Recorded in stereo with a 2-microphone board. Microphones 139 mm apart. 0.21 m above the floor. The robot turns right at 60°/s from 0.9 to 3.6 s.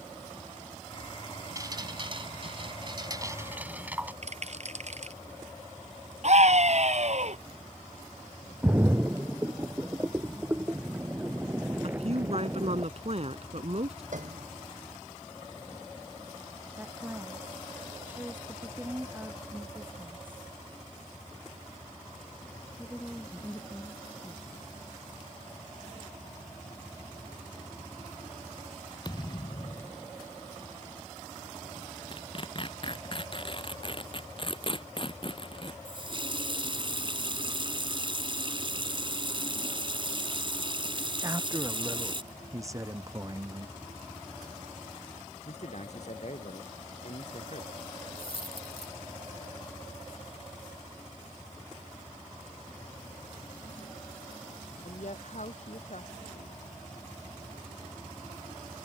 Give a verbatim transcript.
Ripen on the plant, but most that plant is the beginning of existence. Beginning of independence. After a little, he said imploringly. Mister Darcy said very little, and you said this. And yet how she oppressed me.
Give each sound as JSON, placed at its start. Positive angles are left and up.
{"t": 1.6, "sound": "dripping", "azimuth_deg": -140}
{"t": 4.2, "sound": "a rattle", "side_deg": -55}
{"t": 6.2, "sound": "a scream", "side_deg": -55}
{"t": 8.6, "sound": "a splash", "side_deg": -15}
{"t": 11.8, "sound": "a woman speaking", "side_deg": -50}
{"t": 14.1, "sound": "a piano", "side_deg": -60}
{"t": 16.8, "sound": "a woman speaking", "side_deg": -15}
{"t": 22.8, "sound": "a woman speaking", "side_deg": 10}
{"t": 29.1, "sound": "a thud", "side_deg": 30}
{"t": 32.1, "sound": "tearing paper", "side_deg": 40}
{"t": 35.9, "sound": "a running tap", "side_deg": -40}
{"t": 41.2, "sound": "a man speaking", "side_deg": -25}
{"t": 45.5, "sound": "a man speaking", "side_deg": 55}
{"t": 48.2, "sound": "a dropped coin", "side_deg": 40}
{"t": 54.8, "sound": "a woman speaking", "side_deg": 55}